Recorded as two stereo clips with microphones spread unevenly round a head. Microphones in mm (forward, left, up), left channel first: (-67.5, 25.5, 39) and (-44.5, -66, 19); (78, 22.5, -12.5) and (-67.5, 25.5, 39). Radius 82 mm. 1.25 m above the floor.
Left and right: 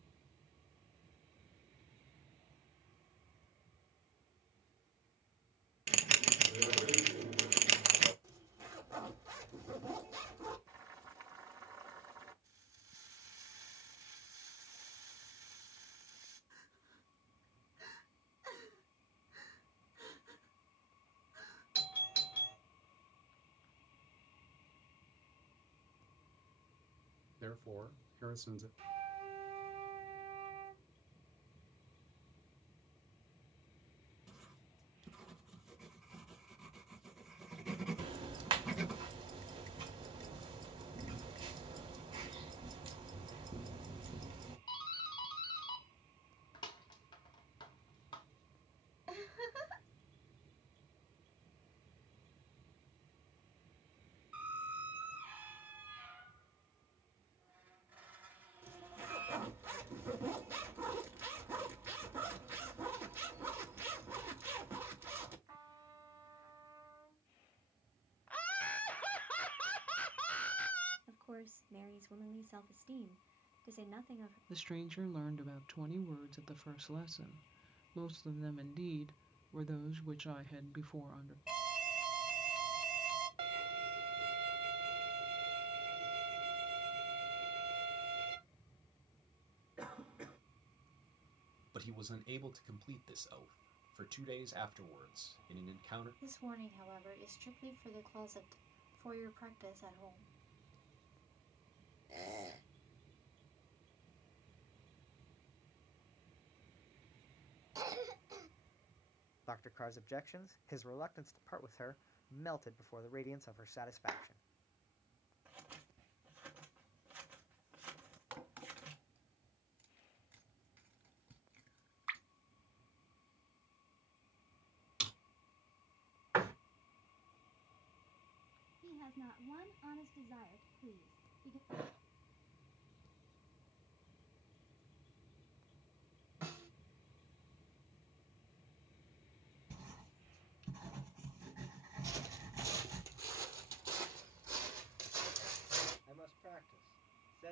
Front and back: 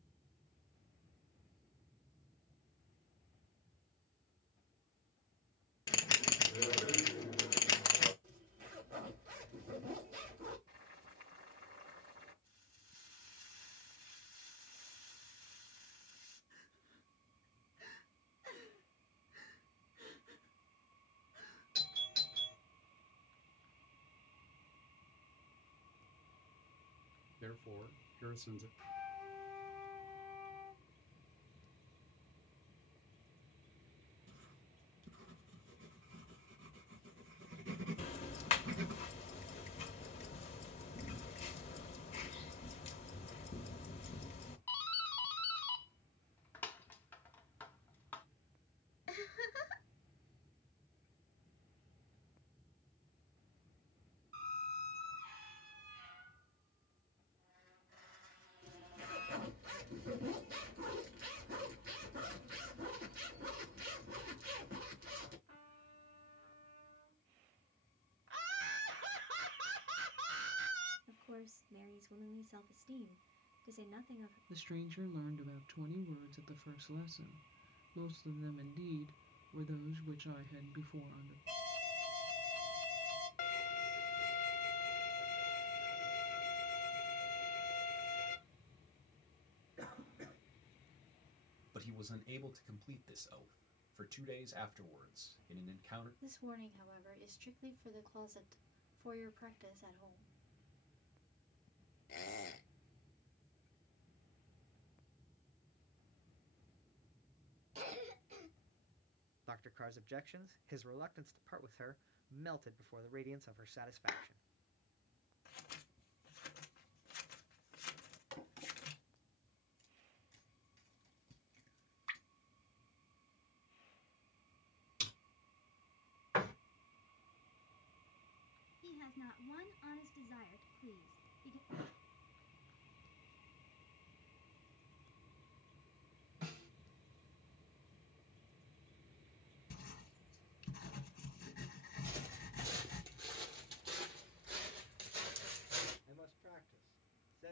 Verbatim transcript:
Therefore, Harrison's Mary's womanly self-esteem, to say nothing of her. The stranger learned about twenty words at the first lesson. Most of them, indeed, were those which I had before under. But he was unable to complete this oath for two days afterwards in an encounter. This warning, however, is strictly for the closet, for your practice at home. Doctor Carr's objections, his reluctance to part with her, melted before the radiance of her satisfaction. He has not one honest desire to please. He could... I must practice.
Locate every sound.
5.9 s a bell: 75° right, 0.7 m
8.2 s a zipper: 135° right, 2 m
10.7 s boiling: 135° right, 4 m
12.4 s frying: 140° right, 4.5 m
16.5 s crying: 140° right, 3 m
21.8 s a doorbell: 135° right, 2.5 m
27.4 s a man speaking: 130° right, 3 m
28.8 s a flute: 95° right, 0.8 m
34.3 s writing: 160° right, 1.3 m
38.0 s ticking: 60° right, 1.0 m
44.7 s a doorbell: 55° left, 1.0 m
49.1 s a giggle: 10° left, 1.4 m
54.3 s a squeak: 150° right, 2 m
58.6 s a zipper: 140° right, 2 m
65.5 s a trumpet: 135° right, 4 m
68.3 s laughter: 175° right, 0.9 m
71.1 s a woman speaking: 145° right, 1.6 m
74.5 s a woman speaking: 150° right, 0.9 m
81.5 s an alarm: 160° right, 3 m
83.4 s a violin: 35° right, 0.8 m
89.8 s a cough: 155° right, 2.5 m
91.7 s a man speaking: 110° right, 1.5 m
96.2 s a woman speaking: 135° right, 1.8 m
102.1 s a squeak: 5° right, 1.4 m
107.8 s a cough: 130° right, 1.2 m
109.5 s a man speaking: 165° left, 0.5 m
114.1 s a clap: 5° right, 1.5 m
115.5 s scissors: straight ahead, 0.8 m
118.3 s a crack: 155° right, 2 m
125.0 s chewing: 160° right, 2 m
126.3 s a door slam: 145° right, 3.5 m
128.8 s a woman speaking: 5° right, 1.5 m
131.7 s a thud: 155° right, 4 m
136.4 s a snare drum: 145° right, 2.5 m
139.7 s writing: straight ahead, 1.4 m
142.0 s footsteps: 130° right, 1.8 m; by 146.0 s 140° right, 3.5 m
146.1 s a man speaking: 155° right, 3.5 m